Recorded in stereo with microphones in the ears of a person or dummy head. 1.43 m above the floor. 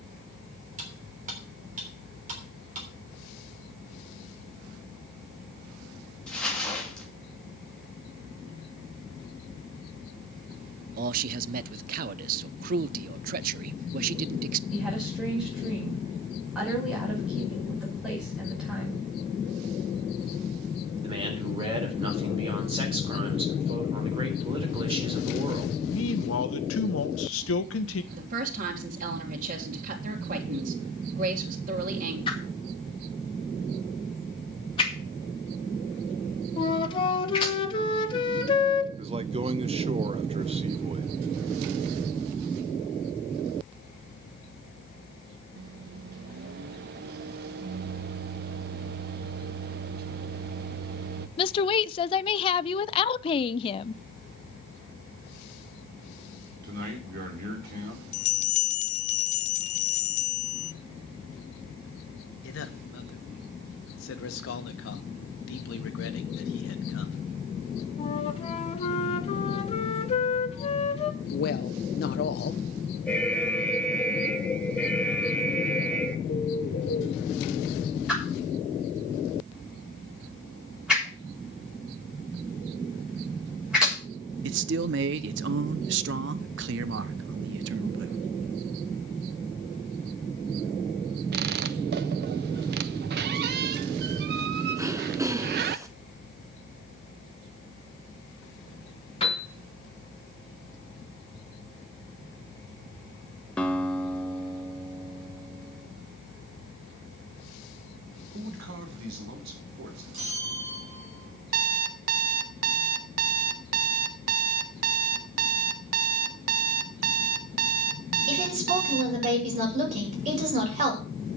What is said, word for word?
Or she has met with cowardice, or cruelty, or treachery, where she didn't expect. He had a strange dream, utterly out of keeping with the place and the time. The man who read of nothing beyond sex crimes and thought on the great political issues of the world. Meanwhile, the tumults still continue. The first time since Eleanor had chosen to cut their acquaintance, Grace was thoroughly angry. It was like going ashore after a sea voyage. Mister Waite says I may have you without paying him. Tonight we are near camp. In a moment, said Raskolnikov, deeply regretting that he had come. Well, not all. It still made its own strong, clear mark on the eternal blue. Who would carve these lonesome ports? If it's spoken when the baby is not looking, it does not help.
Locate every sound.
0.8 s cutlery clinking: 40° right (ahead or behind), 3.5 m
6.3 s crumpling: 10° left (ahead or behind), 2.5 m
11.0 s a man speaking: 50° right (ahead or behind), 0.7 m
14.7 s a woman speaking: centre (ahead or behind), 6 m
21.0 s a man speaking: 25° right (ahead or behind), 4 m
25.9 s a man speaking: 75° left (ahead or behind), 1.5 m
28.1 s a woman speaking: 50° right (ahead or behind), 2 m
32.3 s a whoosh: 30° left (ahead or behind), 2 m
36.6 s a flute: 30° left (ahead or behind), 1.4 m
39.0 s a man speaking: 30° right (ahead or behind), 0.7 m
45.6 s a microwave: 60° right (ahead or behind), 0.7 m
51.4 s a woman speaking: 30° left (ahead or behind), 0.5 m
56.6 s a man speaking: 50° right (ahead or behind), 5 m
58.1 s a bell: 40° left (ahead or behind), 0.6 m
62.4 s a man speaking: 75° left (ahead or behind), 1.5 m
68.0 s a flute: 35° left (ahead or behind), 1.3 m
71.2 s a woman speaking: 60° left (ahead or behind), 0.8 m
73.1 s an alarm: 5° left (ahead or behind), 1.7 m
76.3 s a bird: 65° left (ahead or behind), 1.9 m
78.1 s a whoosh: 5° right (ahead or behind), 6.5 m
84.4 s a man speaking: 70° right (ahead or behind), 1.0 m
91.3 s a squeak: 60° right (ahead or behind), 0.9 m
94.8 s throat clearing: 15° right (ahead or behind), 0.5 m
99.2 s a piano: 35° left (ahead or behind), 4 m
103.6 s a guitar: 10° left (ahead or behind), 1.2 m
108.3 s a man speaking: 70° right (ahead or behind), 4 m
110.1 s a bell: 40° right (ahead or behind), 4 m
111.5 s an alarm clock: 55° right (ahead or behind), 1.2 m
118.3 s a woman speaking: 40° right (ahead or behind), 6.5 m